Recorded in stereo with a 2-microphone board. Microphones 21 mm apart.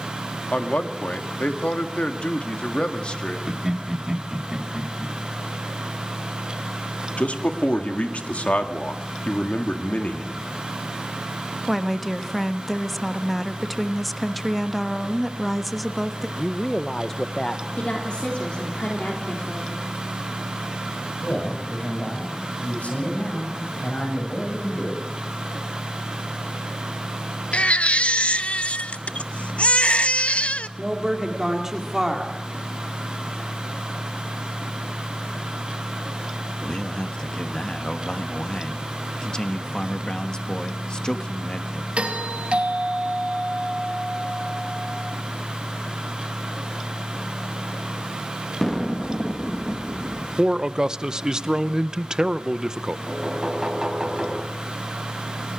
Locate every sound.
0.5 s a man speaking: 85° left, 1.7 m; by 3.4 s 40° left (ahead or behind), 1.6 m
3.5 s laughter: 25° right (ahead or behind), 2.5 m
7.2 s a man speaking: 75° left (ahead or behind), 2 m
11.7 s a woman speaking: centre (ahead or behind), 1.0 m
16.4 s a man speaking: 20° left (ahead or behind), 0.6 m
17.8 s a woman speaking: 55° left (ahead or behind), 3.5 m
21.2 s a man speaking: 85° left, 6.5 m
27.5 s a baby crying: 65° left (ahead or behind), 0.6 m
30.8 s a woman speaking: 20° right (ahead or behind), 2 m
36.6 s a man speaking: 35° left (ahead or behind), 1.2 m
42.0 s a doorbell: 60° right (ahead or behind), 3 m
48.6 s an explosion: 15° left (ahead or behind), 1.7 m
50.4 s a man speaking: 30° right (ahead or behind), 0.7 m
53.1 s knocking: 30° right (ahead or behind), 5 m